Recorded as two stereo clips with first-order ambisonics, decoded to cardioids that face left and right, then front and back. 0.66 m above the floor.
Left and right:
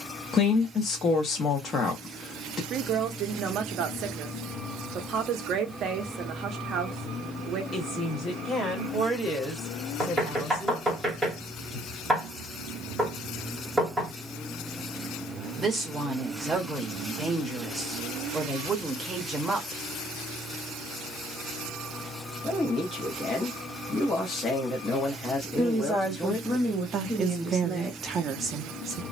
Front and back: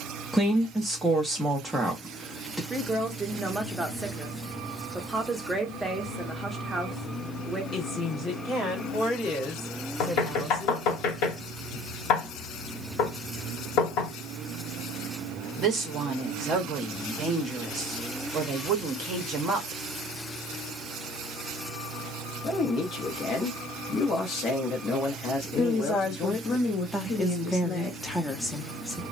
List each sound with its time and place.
0.3 s a woman speaking: 95° left, 0.5 m
2.7 s a woman speaking: 100° right, 0.6 m
7.7 s a woman speaking: 35° left, 1.4 m
10.0 s knocking: 5° right, 1.1 m
15.6 s a woman speaking: 155° right, 0.8 m
22.4 s a man speaking: 25° left, 0.6 m
25.6 s a woman speaking: 10° right, 0.8 m
26.9 s a woman speaking: 80° right, 0.6 m